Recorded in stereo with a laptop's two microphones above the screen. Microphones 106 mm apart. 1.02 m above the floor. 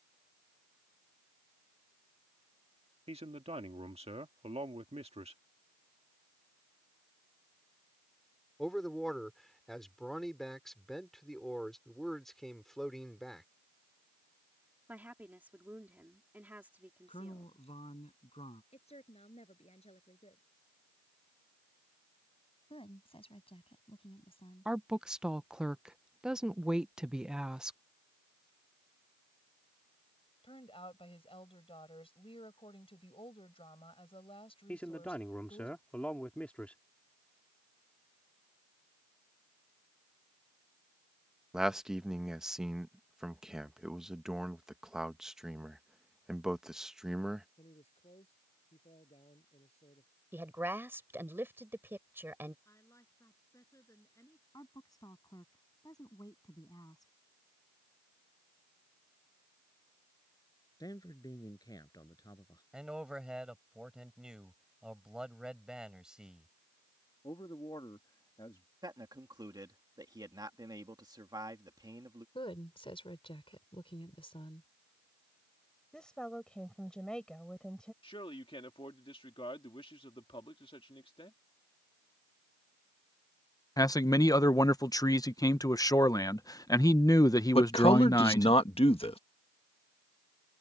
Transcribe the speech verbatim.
He's in the dining room, sir, along with Mistress. Over the water, as brawny backs bent to the oars, the words came floating back. My happiness would wound him, and has to be concealed. Colonel von Gromp. It's certain I'll never be angelically good. Good, says Red Jacket, looking at the sun. Our bookstall clerk doesn't wait to be asked. Turned out by his elder daughters, Lear according to the older drama as a last resource. He's in the dining room, sir, along with Mistress. Last evening as seen from camp, it was adorned with a cloud streamer, and both the streamer... When he was close, he fell down in a sort of... He had grasped and lifted the picture and... I like that better than any... Our bookstall clerk doesn't wait to be asked. Stanford being encamped on the top of a... And overhead a portent new, a blood-red banner see. Over the water, as Fetna concluded that he had not been able to survive the pain of... Good, says Red Jacket, looking at the sun. This fellow came from Jamaica with intent... Surely you can't afford to disregard the wishes of the public to such an extent? Passing many other wonderful trees, he came to a shoreland, and he knew that he but was drawing nigh... But color does not do this.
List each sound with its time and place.
3.1 s a man speaking: 70° right (ahead or behind)
8.6 s a man speaking: 5° left (ahead or behind)
14.9 s a woman speaking: 15° right (ahead or behind)
17.1 s a man speaking: 75° left (ahead or behind)
18.7 s a woman speaking: 80° left
22.7 s a woman speaking: 60° left (ahead or behind)
24.6 s a woman speaking: 5° right (ahead or behind)
30.4 s a woman speaking: 60° left (ahead or behind)
34.7 s a man speaking: 15° left (ahead or behind)
41.5 s a man speaking: 5° right (ahead or behind)
47.6 s a man speaking: 80° left
50.3 s a woman speaking: 20° right (ahead or behind)
52.6 s a woman speaking: 30° left (ahead or behind)
54.5 s a woman speaking: 35° left (ahead or behind)
60.8 s a man speaking: 35° left (ahead or behind)
62.7 s a man speaking: 5° right (ahead or behind)
67.2 s a man speaking: 45° left (ahead or behind)
68.8 s a man speaking: 40° right (ahead or behind)
72.3 s a woman speaking: 55° left (ahead or behind)
75.9 s a woman speaking: 10° left (ahead or behind)
78.0 s a man speaking: 55° left (ahead or behind)
83.8 s a man speaking: 35° left (ahead or behind)
87.5 s a man speaking: 60° left (ahead or behind)